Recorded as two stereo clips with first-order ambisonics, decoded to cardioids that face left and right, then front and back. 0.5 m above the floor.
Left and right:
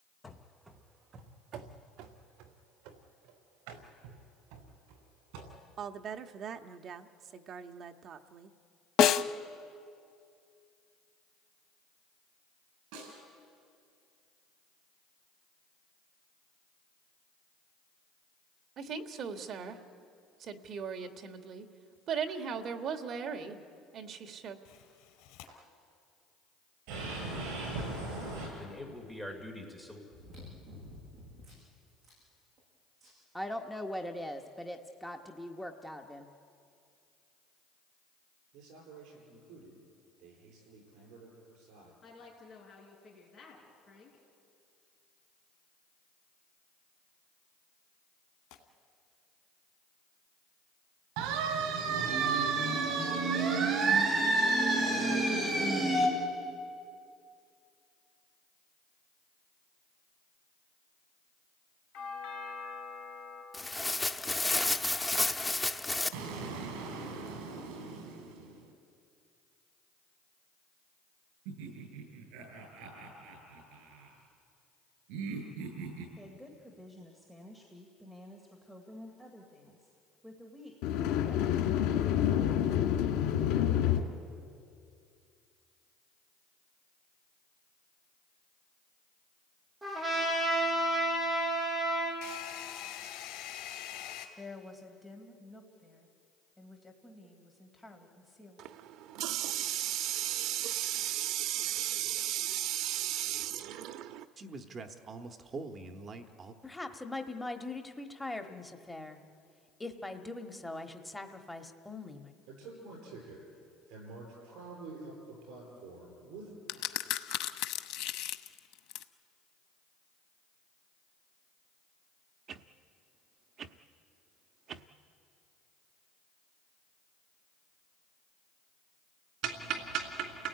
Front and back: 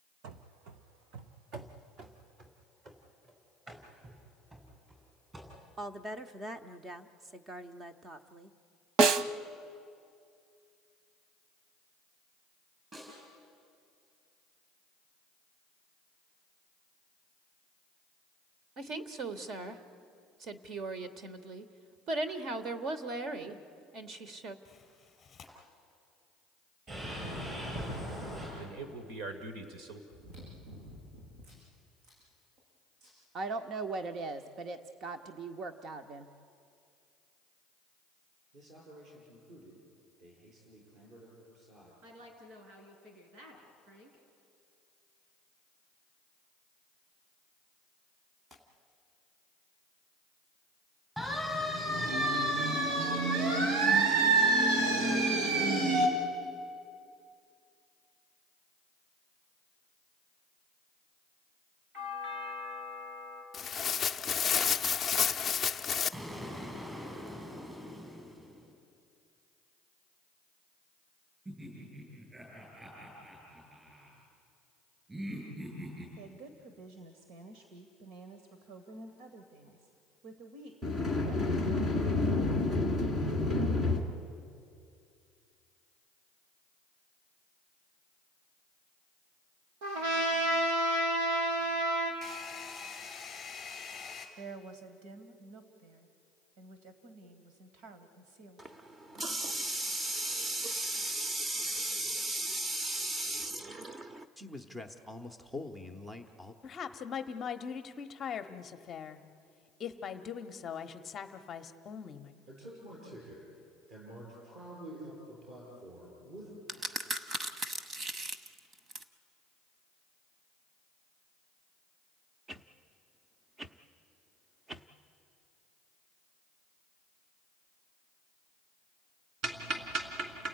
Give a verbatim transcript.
All the better for that, no doubt, said Gardy Led thoughtfully. I think so, sir, said Peoria timidly. But anyhow, there was Larry, and she shook. And it will be our duty to salute. I don't know what it is, but it's got to be worked out of him. This operation concluded, they hastily clambered over her side. I'd like to know how you figured that out, Frank. They had good provision of Spanish wheat, bananas for Coburn, and other things. With the wheat... There was a dim nook there, in which Eponine was entirely concealed. She was dressed almost wholly in light all... Perhaps it might be my duty to retire from this affair, if by doing so I should sacrifice only my... I took my ticket and marched proudly up the platform with...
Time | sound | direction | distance
0.2 | running footsteps | 170° left | 1.6 m
5.8 | a woman speaking | 120° right | 0.8 m
9.0 | a snare drum | 135° left | 0.7 m
12.9 | a snare drum | 110° right | 6 m
18.8 | a woman speaking | 140° right | 1.5 m
24.6 | tearing paper | 70° left | 4 m
26.9 | a bird | 120° right | 10 m
28.6 | a man speaking | straight behind | 2 m
30.1 | chewing | 160° right | 9.5 m
33.4 | a woman speaking | straight behind | 0.7 m
38.5 | a man speaking | 135° right | 9.5 m
42.0 | a woman speaking | 155° left | 6 m
48.5 | tearing paper | 100° left | 2.5 m
51.2 | a siren | 105° right | 2.5 m
61.9 | a doorbell | 125° left | 6 m
63.5 | tearing paper | 20° left | 0.7 m
66.1 | an explosion | 105° right | 4.5 m
71.5 | laughter | 105° right | 10 m
76.2 | a woman speaking | straight behind | 2.0 m
80.8 | a sliding door | 100° left | 2 m
89.8 | a trumpet | 175° right | 4 m
92.2 | a hair dryer | 80° left | 3 m
94.4 | a woman speaking | 170° left | 2.5 m
98.6 | a running tap | 110° right | 0.7 m
104.4 | a man speaking | 100° right | 1.1 m
106.6 | a woman speaking | 10° left | 1.0 m
112.5 | a man speaking | 130° right | 9.5 m
116.7 | a crack | 115° left | 0.9 m
122.5 | a whoosh | 115° right | 0.7 m
129.4 | ticking | 135° right | 2.5 m